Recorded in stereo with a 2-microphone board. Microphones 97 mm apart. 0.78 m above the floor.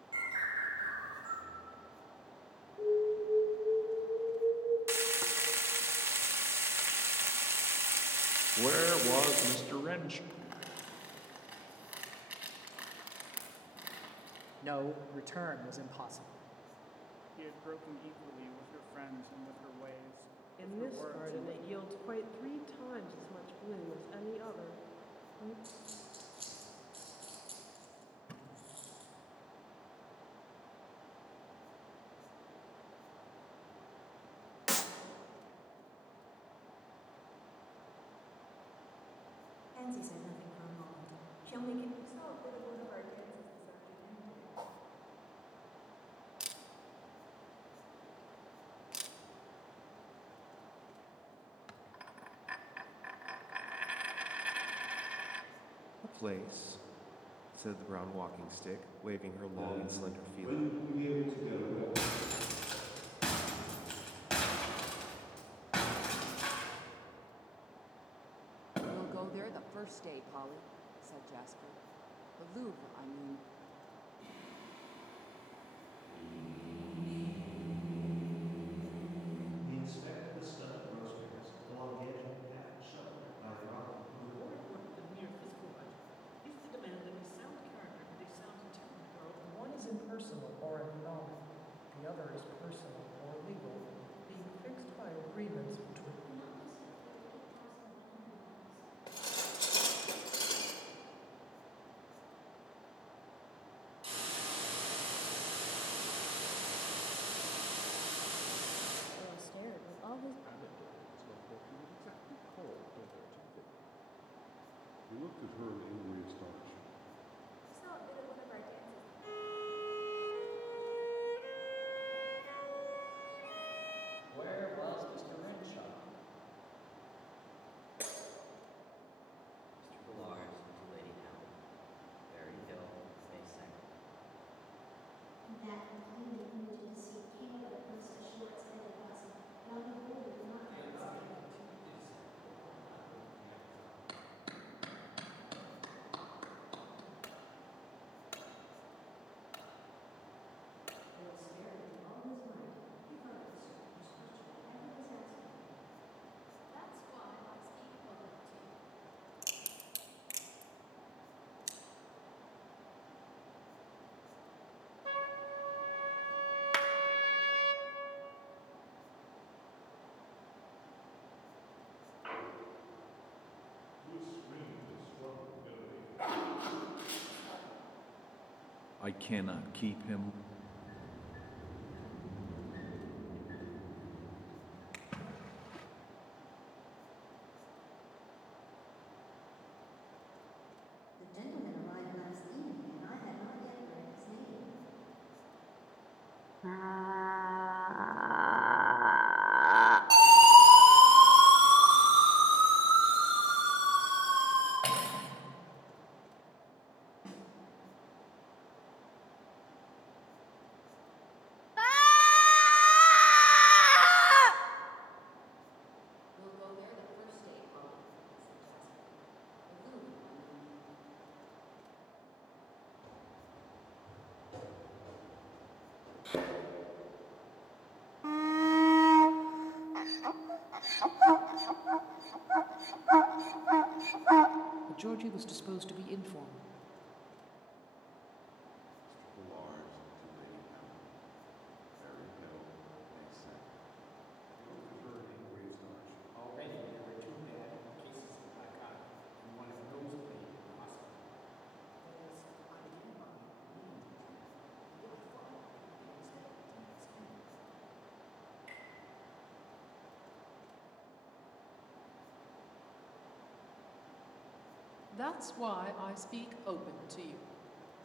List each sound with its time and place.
0.1 s a bird: 55° right (ahead or behind), 3 m
2.8 s an alarm: 80° right, 6 m
4.9 s frying: 25° right (ahead or behind), 0.7 m
8.6 s a man speaking: 5° left (ahead or behind), 0.9 m
10.3 s crumpling: 15° right (ahead or behind), 2.5 m
14.6 s a man speaking: 30° right (ahead or behind), 0.7 m
17.4 s a man speaking: 20° right (ahead or behind), 0.7 m
20.6 s a woman speaking: 15° left (ahead or behind), 1.0 m
25.6 s a dropped coin: 80° right, 3.5 m
28.3 s a thud: 15° left (ahead or behind), 1.2 m
34.7 s a clap: centre (ahead or behind), 0.9 m
39.8 s a woman speaking: 20° left (ahead or behind), 2.5 m
42.0 s a woman speaking: 25° left (ahead or behind), 3 m
44.6 s a whoosh: 50° right (ahead or behind), 1.0 m
46.4 s a camera shutter: 5° right (ahead or behind), 0.7 m
51.9 s a dropped coin: 15° right (ahead or behind), 0.6 m
56.0 s a man speaking: 15° right (ahead or behind), 0.7 m
59.6 s a man speaking: 60° right (ahead or behind), 8 m
62.0 s breaking glass: 5° left (ahead or behind), 3.5 m
68.9 s a woman speaking: 30° right (ahead or behind), 0.5 m
74.2 s singing: 20° right (ahead or behind), 8 m
79.6 s a man speaking: 85° right, 6.5 m
84.3 s a man speaking: 10° left (ahead or behind), 3 m
89.4 s a woman speaking: 15° left (ahead or behind), 2.5 m
96.2 s a woman speaking: 45° right (ahead or behind), 6.5 m
99.1 s dishes clattering: 45° left (ahead or behind), 1.8 m
104.0 s a hiss: 85° right, 4.5 m
109.1 s a woman speaking: 50° left (ahead or behind), 0.7 m
110.5 s a man speaking: 30° left (ahead or behind), 0.8 m
115.1 s a man speaking: 60° right (ahead or behind), 0.9 m
117.7 s a woman speaking: 30° left (ahead or behind), 2 m
119.2 s a violin: 25° left (ahead or behind), 0.8 m
124.3 s a man speaking: 40° left (ahead or behind), 4 m
128.0 s breaking glass: 20° right (ahead or behind), 3.5 m
129.8 s a man speaking: 10° right (ahead or behind), 2.5 m
135.4 s a woman speaking: 25° right (ahead or behind), 7.5 m
140.7 s a man speaking: 85° right, 6 m
144.1 s a clap: 60° right (ahead or behind), 1.6 m
147.2 s a clunk: 25° left (ahead or behind), 1.7 m
151.1 s a woman speaking: 60° right (ahead or behind), 8 m
156.7 s a woman speaking: centre (ahead or behind), 3.5 m
159.4 s a crack: 35° right (ahead or behind), 1.0 m
165.1 s a trumpet: 85° right, 1.3 m
166.7 s a clap: 5° left (ahead or behind), 1.2 m
172.2 s a clunk: 5° right (ahead or behind), 1.1 m
174.0 s a man speaking: 45° right (ahead or behind), 4.5 m
176.2 s a zipper: 20° left (ahead or behind), 4.5 m
179.0 s a man speaking: 15° left (ahead or behind), 0.6 m
180.4 s a sliding door: 20° left (ahead or behind), 3.5 m
184.9 s a splash: 10° left (ahead or behind), 1.2 m
191.2 s a woman speaking: 35° left (ahead or behind), 2.5 m
196.6 s frying: 5° right (ahead or behind), 0.5 m
200.1 s a siren: 50° right (ahead or behind), 5 m; by 204.7 s 60° right (ahead or behind), 8 m
204.8 s cutlery clinking: 5° left (ahead or behind), 3 m
207.2 s a snare drum: 10° right (ahead or behind), 3 m
211.8 s a shout: 15° left (ahead or behind), 0.6 m
216.3 s a woman speaking: 65° right (ahead or behind), 3 m
223.0 s running footsteps: 70° right (ahead or behind), 6.5 m; by 226.2 s 85° right, 9.5 m
226.2 s a thud: 5° left (ahead or behind), 4 m
228.2 s a shout: 30° right (ahead or behind), 0.5 m
234.9 s a woman speaking: centre (ahead or behind), 0.8 m
239.0 s a man speaking: 35° right (ahead or behind), 1.8 m
244.6 s a man speaking: 25° right (ahead or behind), 3.5 m
246.3 s a man speaking: 20° left (ahead or behind), 4.5 m
252.0 s a man speaking: 30° left (ahead or behind), 3.5 m
258.7 s tapping: 20° right (ahead or behind), 5.5 m
265.1 s a woman speaking: centre (ahead or behind), 1.1 m